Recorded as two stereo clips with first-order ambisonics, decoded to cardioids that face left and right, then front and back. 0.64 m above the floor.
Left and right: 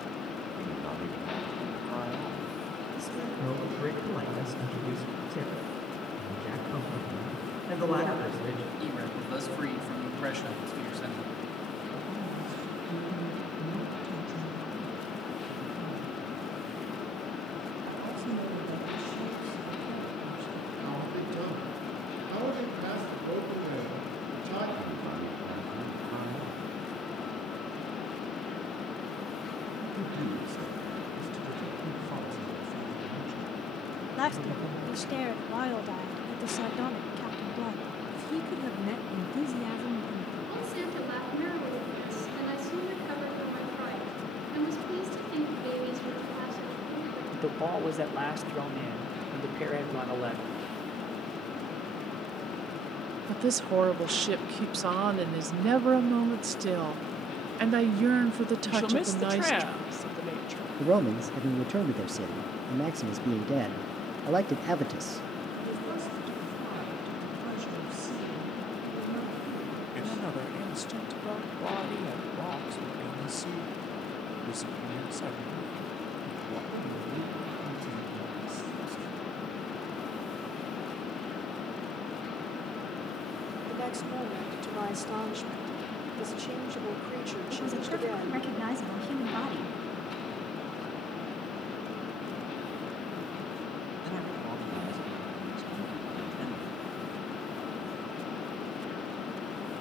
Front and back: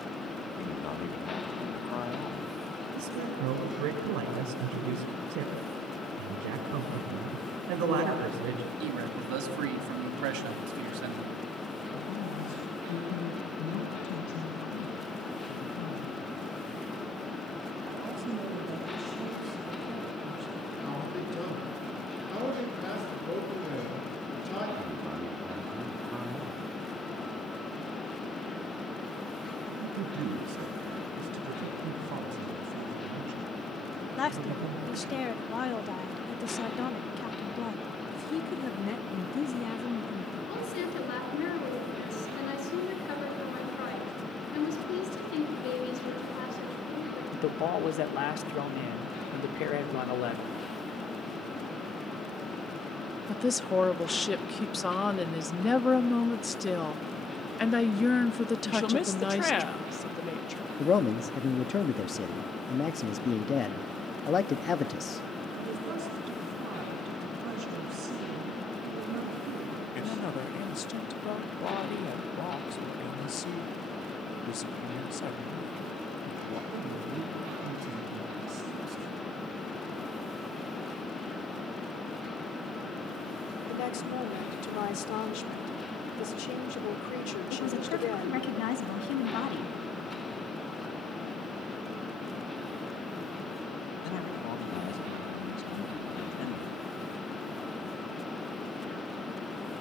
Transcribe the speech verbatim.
Scarecrow with great politeness introduced Tim and Jack Pumpkin, and the latter personage, Emir, was thus free from the oppression of his fierce enemy. Last year, we stared wild-eyed at the sardonic Captain Blood. If he could have met enthusiasm within him. Old Santa laughed merrily at this, and I soon recovered from my fright, and was pleased to think the babies were a class of children. The ball was at last thrown in, and the pair had run eleven. But this horrible ship keeps on and is never a moment still, and I yearn for the touch of the, the nice trance of the nature. The Romans having returned to their city, and Maximus being dead, elected Avitus. In another instant, a dark body and rocks within the sea disappeared suddenly. The next moment, to my astonishment, this changeable creature changed again. It was a perfectly recognizable human body.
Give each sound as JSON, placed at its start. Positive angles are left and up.
{"t": 0.6, "sound": "a man speaking", "azimuth_deg": 5, "distance_m": 1.5}
{"t": 2.9, "sound": "a man speaking", "azimuth_deg": 175, "distance_m": 6.0}
{"t": 8.8, "sound": "a man speaking", "azimuth_deg": 180, "distance_m": 4.0}
{"t": 11.9, "sound": "a woman speaking", "azimuth_deg": -35, "distance_m": 7.5}
{"t": 17.9, "sound": "a woman speaking", "azimuth_deg": -110, "distance_m": 5.0}
{"t": 20.8, "sound": "a man speaking", "azimuth_deg": -75, "distance_m": 9.0}
{"t": 24.8, "sound": "a man speaking", "azimuth_deg": -100, "distance_m": 1.4}
{"t": 29.7, "sound": "a man speaking", "azimuth_deg": -155, "distance_m": 6.0}
{"t": 34.2, "sound": "a woman speaking", "azimuth_deg": 50, "distance_m": 0.9}
{"t": 38.1, "sound": "a woman speaking", "azimuth_deg": 40, "distance_m": 0.9}
{"t": 40.5, "sound": "a woman speaking", "azimuth_deg": -40, "distance_m": 8.0}
{"t": 47.3, "sound": "a man speaking", "azimuth_deg": 0, "distance_m": 1.5}
{"t": 53.3, "sound": "a woman speaking", "azimuth_deg": -65, "distance_m": 0.6}
{"t": 58.6, "sound": "a woman speaking", "azimuth_deg": 10, "distance_m": 0.9}
{"t": 60.8, "sound": "a man speaking", "azimuth_deg": -30, "distance_m": 0.7}
{"t": 65.5, "sound": "a woman speaking", "azimuth_deg": -130, "distance_m": 7.0}
{"t": 70.0, "sound": "a woman speaking", "azimuth_deg": 20, "distance_m": 0.8}
{"t": 76.7, "sound": "a man speaking", "azimuth_deg": -125, "distance_m": 7.0}
{"t": 83.7, "sound": "a woman speaking", "azimuth_deg": -10, "distance_m": 1.9}
{"t": 87.5, "sound": "a woman speaking", "azimuth_deg": -15, "distance_m": 4.5}
{"t": 94.0, "sound": "a man speaking", "azimuth_deg": -20, "distance_m": 4.5}